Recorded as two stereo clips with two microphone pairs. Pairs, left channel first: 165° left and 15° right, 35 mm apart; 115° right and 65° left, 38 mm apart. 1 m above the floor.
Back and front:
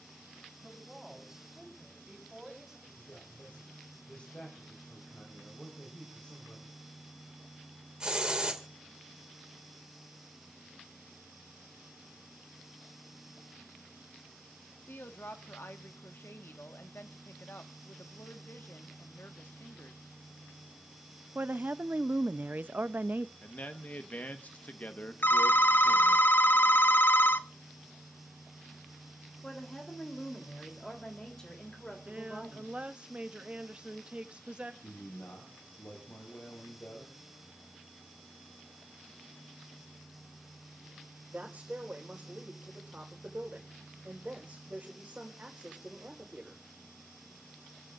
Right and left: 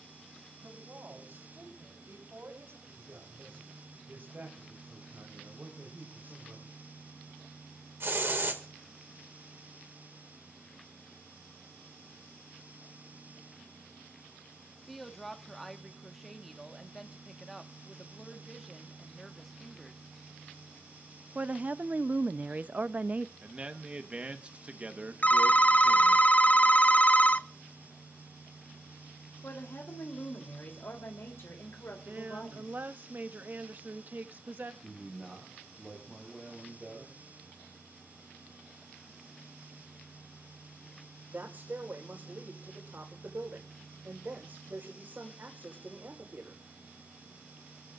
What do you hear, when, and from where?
0.6 s a woman speaking: 65° left, 9 m
2.9 s a man speaking: 105° left, 4.5 m
8.0 s a hiss: 50° left, 2 m
14.9 s a woman speaking: 155° left, 1.4 m
21.4 s a woman speaking: 15° left, 0.6 m
23.4 s a man speaking: 120° left, 1.2 m
25.2 s a phone ringing: 170° right, 0.5 m
29.4 s a woman speaking: 125° right, 3 m
32.1 s a woman speaking: 35° left, 1.3 m
34.8 s a man speaking: 145° left, 6 m
41.3 s a woman speaking: 35° left, 4 m